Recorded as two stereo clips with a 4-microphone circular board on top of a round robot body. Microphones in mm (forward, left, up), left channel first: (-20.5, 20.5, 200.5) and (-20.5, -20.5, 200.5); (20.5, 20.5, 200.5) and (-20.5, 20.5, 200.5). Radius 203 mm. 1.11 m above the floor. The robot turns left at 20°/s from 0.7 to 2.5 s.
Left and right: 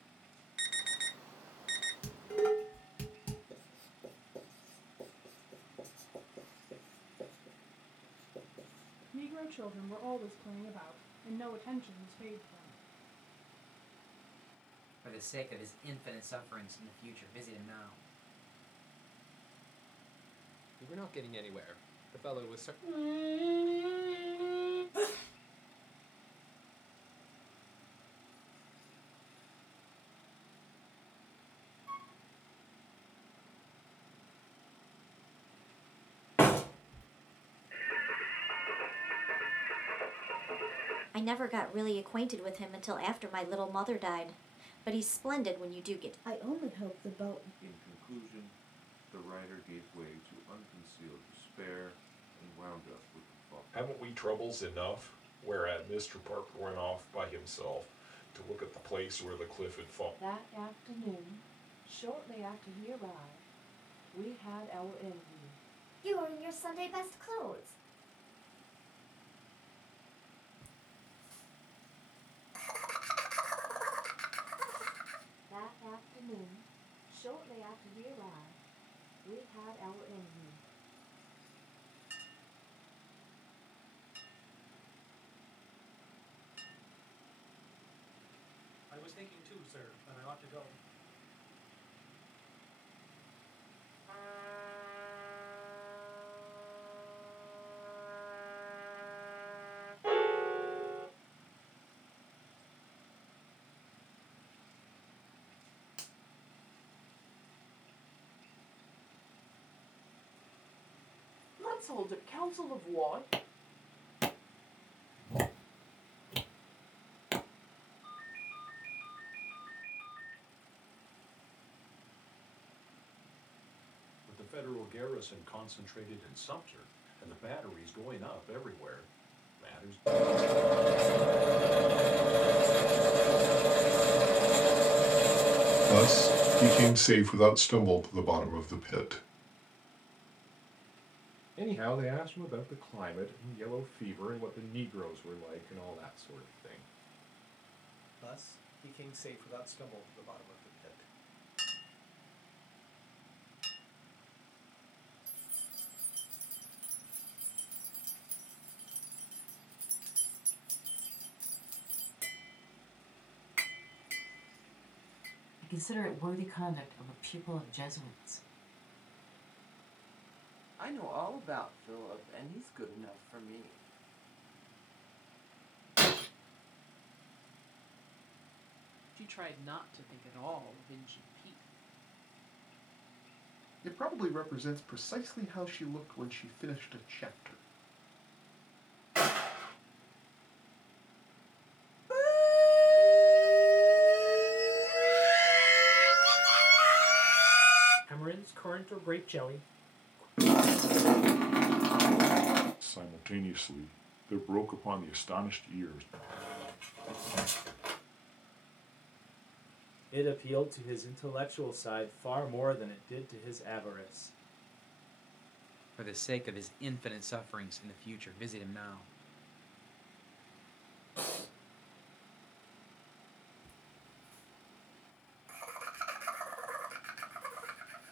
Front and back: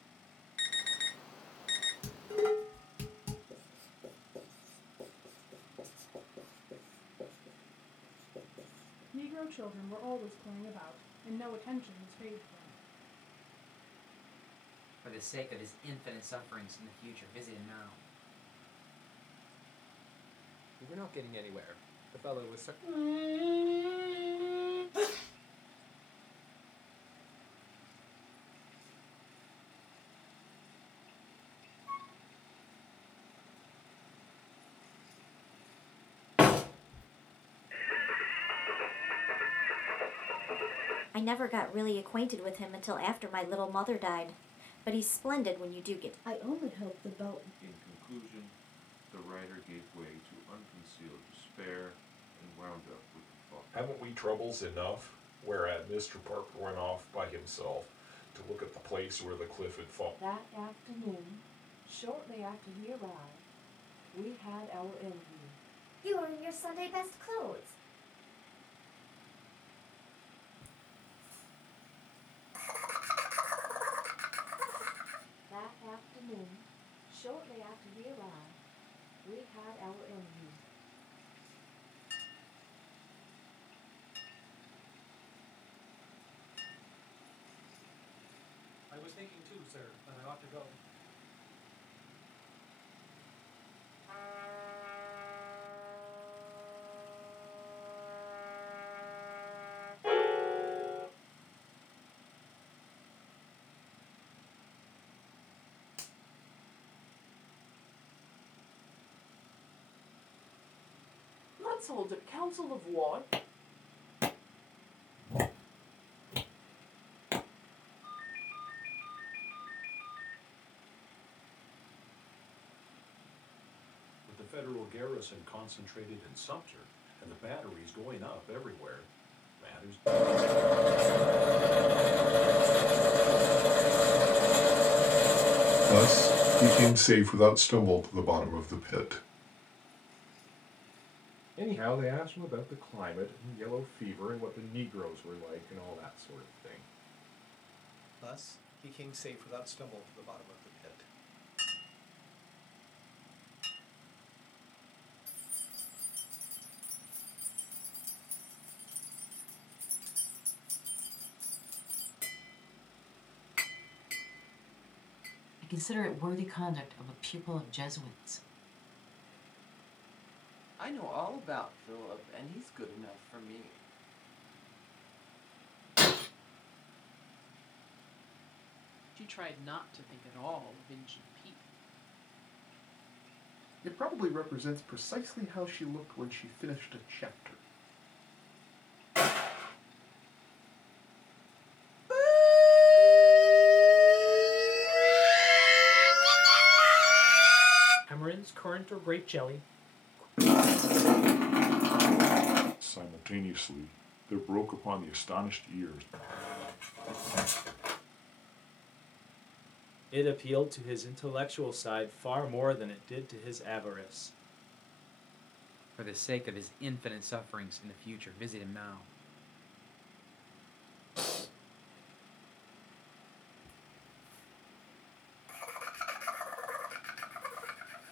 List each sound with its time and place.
0.6 s an alarm: 30° right, 1.3 m; by 1.9 s 55° right, 1.3 m
2.0 s dishes clattering: 160° left, 1.2 m; by 3.4 s 150° left, 1.2 m
3.5 s writing: 155° left, 1.3 m
9.1 s a woman speaking: 135° right, 0.6 m
15.0 s a man speaking: 125° right, 1.7 m
20.8 s a man speaking: 165° left, 0.7 m
22.8 s singing: 150° right, 1.5 m
24.9 s a sneeze: 120° left, 1.1 m
31.9 s a flute: 140° right, 0.6 m
36.4 s a door slam: 115° left, 0.7 m
37.7 s singing: 65° left, 0.6 m
41.1 s a woman speaking: 20° right, 0.8 m
46.2 s a woman speaking: 125° right, 0.6 m
47.6 s a man speaking: 105° right, 1.1 m
53.7 s a man speaking: 170° left, 1.5 m
60.2 s a woman speaking: 155° left, 1.2 m
66.0 s a woman speaking: 175° left, 1.7 m
70.6 s laughter: 165° left, 1.0 m
75.5 s a woman speaking: 100° right, 0.8 m
82.1 s a clink: 45° right, 0.5 m
88.9 s a man speaking: 165° left, 1.8 m
94.1 s a trumpet: 155° right, 1.5 m
100.0 s a piano: 135° right, 1.2 m
106.0 s a finger snap: 160° right, 1.3 m
111.6 s a woman speaking: 150° left, 1.2 m
113.3 s a clap: straight behind, 0.8 m
118.0 s a ringtone: 170° right, 1.0 m
124.3 s a man speaking: 155° left, 1.4 m
130.1 s a drill: 160° left, 0.6 m
135.9 s a man speaking: 165° left, 1.2 m
141.6 s a man speaking: 170° right, 0.8 m
148.2 s a man speaking: 90° left, 0.9 m
151.6 s a clink: 165° right, 1.1 m
155.3 s keys jangling: 150° right, 0.6 m
162.2 s tapping: 120° right, 1.4 m
165.6 s a woman speaking: 80° left, 0.9 m
170.8 s a woman speaking: 80° right, 0.9 m
176.0 s breaking glass: 120° right, 1.4 m
179.2 s a woman speaking: 75° right, 0.5 m
183.8 s a man speaking: 160° left, 1.2 m
189.2 s a gunshot: 155° right, 1.5 m
192.1 s a scream: 105° left, 0.9 m
198.1 s a man speaking: 60° left, 0.6 m
200.4 s a splash: 160° left, 0.8 m
202.8 s a man speaking: 135° right, 0.9 m
206.1 s a squeak: 35° right, 0.8 m
210.1 s a man speaking: 90° left, 0.6 m
216.0 s a man speaking: 150° left, 0.6 m
221.2 s breathing: 75° left, 0.9 m
223.7 s laughter: 50° right, 0.6 m